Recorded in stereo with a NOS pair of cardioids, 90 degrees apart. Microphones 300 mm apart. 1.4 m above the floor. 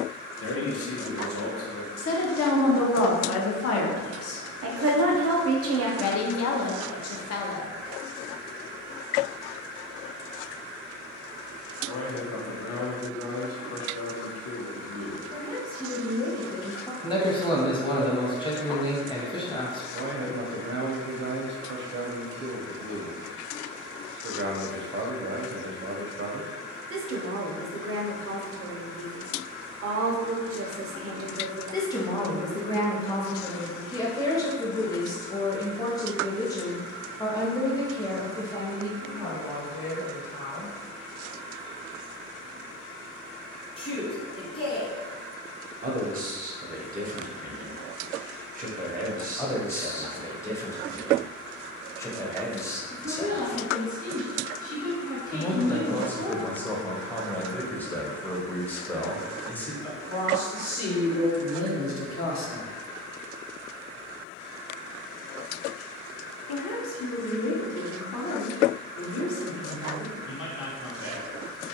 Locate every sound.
0.4 s a man speaking: 50° left, 0.8 m
2.0 s a woman speaking: 60° left, 0.7 m
4.6 s a woman speaking: 55° right, 0.6 m
6.0 s a woman speaking: 60° left, 0.6 m
11.9 s a man speaking: 60° left, 0.8 m
15.3 s a woman speaking: 5° left, 0.7 m
17.0 s a man speaking: 15° left, 0.8 m
19.9 s a man speaking: 40° right, 0.6 m
26.9 s a woman speaking: 50° right, 0.5 m
31.7 s a woman speaking: 15° left, 0.8 m
33.9 s a woman speaking: 10° left, 0.7 m
39.0 s a woman speaking: 70° left, 1.2 m
43.8 s a man speaking: 15° left, 1.0 m
45.8 s a man speaking: 30° right, 0.5 m
49.4 s a man speaking: 10° left, 0.6 m
52.9 s a woman speaking: 25° left, 1.3 m
55.3 s a man speaking: 5° left, 0.6 m
59.8 s a woman speaking: 60° left, 1.1 m
61.4 s a man speaking: 45° left, 0.7 m
66.5 s a woman speaking: 45° left, 0.9 m
70.2 s a man speaking: 40° left, 0.8 m